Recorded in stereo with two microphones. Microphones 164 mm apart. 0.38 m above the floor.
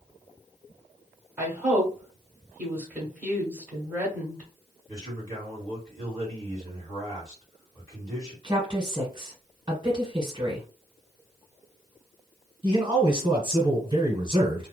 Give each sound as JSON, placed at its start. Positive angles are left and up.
{"t": 1.4, "sound": "a woman speaking", "side_deg": -15, "distance_m": 1.1}
{"t": 4.9, "sound": "a man speaking", "side_deg": 20, "distance_m": 1.9}
{"t": 8.4, "sound": "a woman speaking", "side_deg": -25, "distance_m": 1.5}
{"t": 12.6, "sound": "a man speaking", "side_deg": -30, "distance_m": 1.2}